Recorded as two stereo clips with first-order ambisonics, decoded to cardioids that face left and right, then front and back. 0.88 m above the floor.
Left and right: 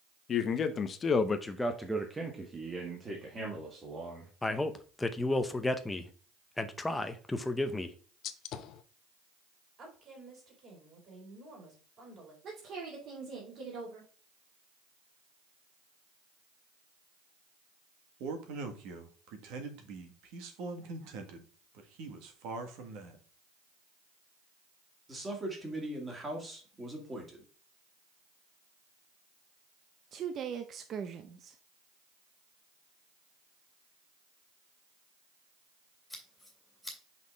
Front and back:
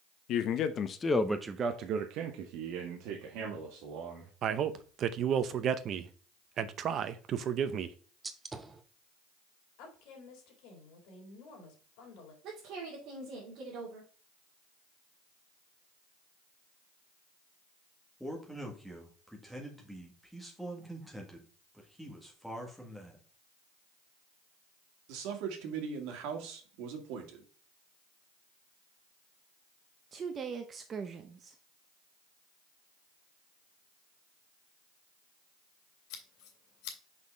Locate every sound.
0.3 s a man speaking: 35° left, 1.0 m; by 4.3 s 160° right, 2.5 m
4.4 s a man speaking: 165° left, 0.6 m
8.2 s a gunshot: 105° left, 0.6 m
9.8 s a woman speaking: 30° right, 3.5 m
12.4 s a woman speaking: 140° right, 3 m
18.2 s a man speaking: 90° right, 1.7 m
25.1 s a man speaking: 170° right, 2 m
30.1 s a woman speaking: 130° right, 0.6 m
36.1 s scissors: straight ahead, 2 m